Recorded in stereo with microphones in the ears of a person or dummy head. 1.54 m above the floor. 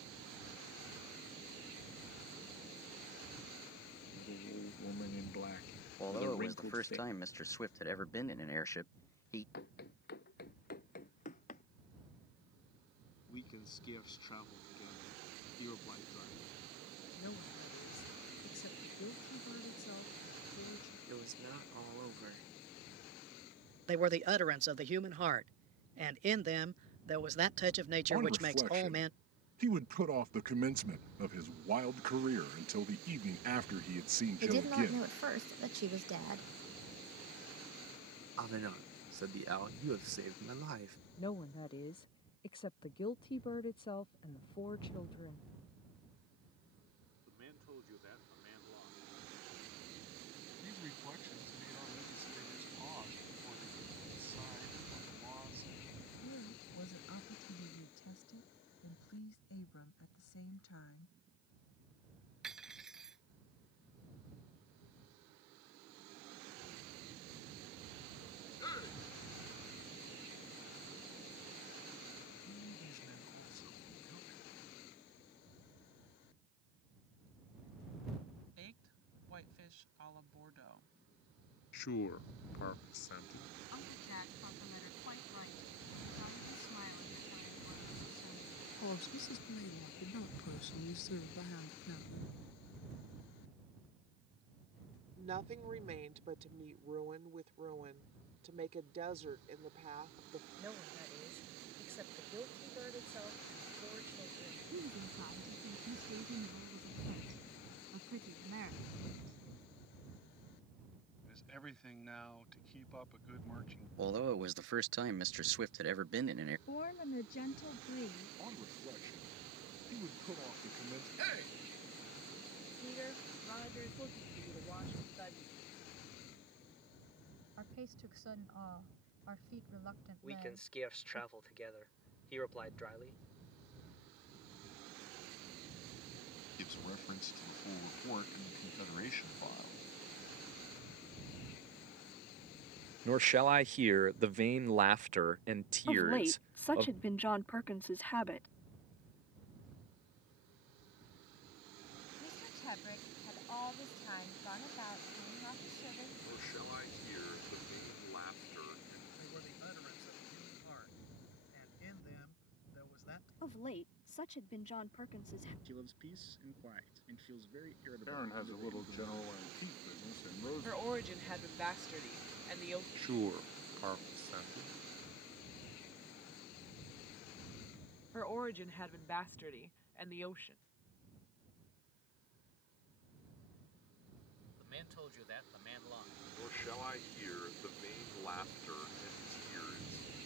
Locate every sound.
4.0 s a man speaking: 65° left (ahead or behind)
6.0 s a man speaking: 10° left (ahead or behind)
9.5 s running footsteps: 60° left (ahead or behind); by 11.6 s 50° left (ahead or behind)
13.3 s a man speaking: 30° left (ahead or behind)
17.2 s a woman speaking: 75° left (ahead or behind)
21.1 s a man speaking: 75° right (ahead or behind)
23.9 s a man speaking: 35° right (ahead or behind)
28.1 s a man speaking: 50° right (ahead or behind)
34.4 s a woman speaking: 85° right
38.4 s a man speaking: 85° right
41.2 s a woman speaking: 20° left (ahead or behind)
47.3 s a man speaking: 85° right
50.6 s a man speaking: 5° right (ahead or behind)
56.2 s a woman speaking: 85° left
62.4 s cutlery clinking: centre (ahead or behind)
68.6 s a man speaking: 25° left (ahead or behind)
72.5 s a man speaking: 75° left (ahead or behind)
78.6 s a woman speaking: 80° right
81.7 s a man speaking: 50° left (ahead or behind)
83.7 s a woman speaking: 65° left (ahead or behind)
88.8 s a woman speaking: 65° left (ahead or behind)
95.2 s a woman speaking: 30° right (ahead or behind)
100.6 s a woman speaking: 10° right (ahead or behind)
104.7 s a woman speaking: 60° right (ahead or behind)
111.3 s a man speaking: 5° left (ahead or behind)
114.0 s a man speaking: 65° right (ahead or behind)
116.7 s a woman speaking: 55° left (ahead or behind)
118.4 s a man speaking: 15° right (ahead or behind)
121.2 s a man speaking: 70° right (ahead or behind)
122.8 s a woman speaking: 15° left (ahead or behind)
127.6 s a woman speaking: 90° right
130.2 s a man speaking: 10° left (ahead or behind)
136.6 s a man speaking: 50° left (ahead or behind)
143.1 s a man speaking: 40° right (ahead or behind)
145.9 s a woman speaking: 15° left (ahead or behind)
152.2 s a woman speaking: 25° left (ahead or behind)
156.2 s a man speaking: 65° left (ahead or behind)
159.2 s a man speaking: 60° left (ahead or behind)
163.4 s a woman speaking: 30° left (ahead or behind)
165.7 s a man speaking: 25° right (ahead or behind)
168.1 s a man speaking: 15° left (ahead or behind)
170.6 s a woman speaking: centre (ahead or behind)
172.9 s a man speaking: 35° right (ahead or behind)
178.1 s a woman speaking: 15° left (ahead or behind)
184.6 s a man speaking: 75° right (ahead or behind)
186.3 s a man speaking: 5° left (ahead or behind)